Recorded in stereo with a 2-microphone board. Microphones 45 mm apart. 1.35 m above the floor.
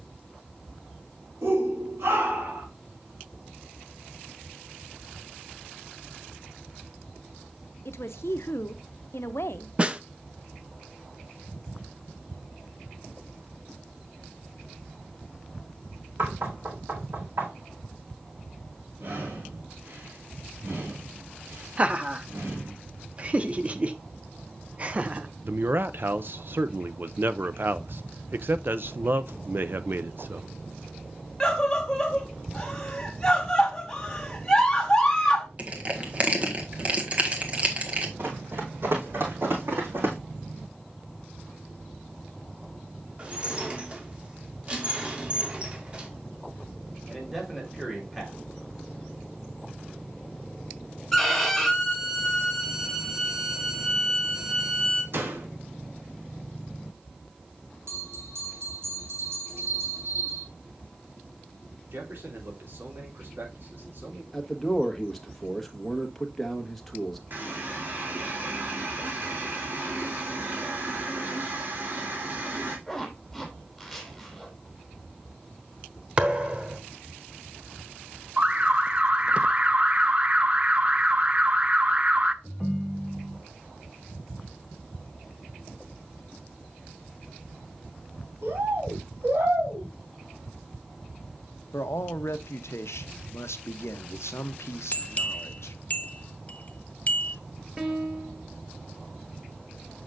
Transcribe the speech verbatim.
It was he who, in a way, The Murat house certainly was never a palace, except as love may have made it so. An indefinite period passed. Jefferson had looked at so many prospectuses and so many... At the door he was to force, Warner put down his tools. For all reputation must begin with some piece of knowledge.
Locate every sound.
1.4 s a shout: 85° right, 2.5 m; by 2.7 s 60° right (ahead or behind), 3.5 m
7.8 s a woman speaking: 75° left (ahead or behind), 0.7 m
9.8 s a snare drum: 25° right (ahead or behind), 0.5 m
16.2 s knocking: 70° right (ahead or behind), 4 m
19.0 s breathing: 55° right (ahead or behind), 3 m
21.8 s laughter: 30° right (ahead or behind), 1.0 m
25.4 s a man speaking: 55° right (ahead or behind), 0.5 m
31.4 s a scream: 10° left (ahead or behind), 1.2 m
35.6 s crushing: 30° right (ahead or behind), 1.5 m
38.2 s running footsteps: 60° right (ahead or behind), 4.5 m; by 40.2 s 65° right (ahead or behind), 4 m
43.2 s dishes clattering: 25° right (ahead or behind), 2 m
47.1 s a man speaking: 5° right (ahead or behind), 3 m
51.1 s a violin: 5° left (ahead or behind), 4 m
55.1 s a door slam: 65° right (ahead or behind), 2.5 m
57.9 s a bell: 85° right, 2.5 m
61.9 s a man speaking: 60° right (ahead or behind), 3 m
64.3 s a man speaking: 5° left (ahead or behind), 1.4 m
67.3 s a running tap: 50° right (ahead or behind), 3 m
72.9 s a zipper: centre (ahead or behind), 3 m
76.2 s a thud: 30° right (ahead or behind), 1.2 m
78.4 s an alarm: 25° right (ahead or behind), 0.6 m
82.4 s a ringtone: 15° right (ahead or behind), 1.0 m
88.4 s a bird: 75° right (ahead or behind), 3.5 m
91.7 s a man speaking: 85° left, 0.7 m
94.9 s a bell: 35° left (ahead or behind), 0.5 m
97.8 s a piano: 10° right (ahead or behind), 1.2 m